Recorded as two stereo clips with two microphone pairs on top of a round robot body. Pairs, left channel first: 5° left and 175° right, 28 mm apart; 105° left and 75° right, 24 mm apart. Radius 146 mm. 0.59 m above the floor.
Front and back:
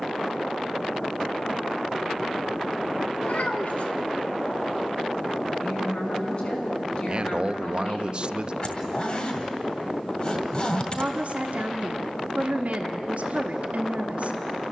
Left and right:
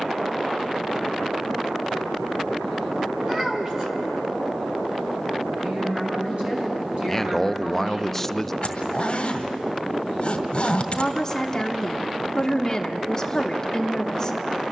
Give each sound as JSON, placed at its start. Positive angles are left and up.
{"t": 3.2, "sound": "a child speaking", "azimuth_deg": 0, "distance_m": 1.2}
{"t": 5.6, "sound": "a woman speaking", "azimuth_deg": -45, "distance_m": 6.0}
{"t": 7.1, "sound": "a man speaking", "azimuth_deg": 135, "distance_m": 0.6}
{"t": 8.6, "sound": "a zipper", "azimuth_deg": 60, "distance_m": 2.0}
{"t": 11.0, "sound": "a woman speaking", "azimuth_deg": 150, "distance_m": 1.4}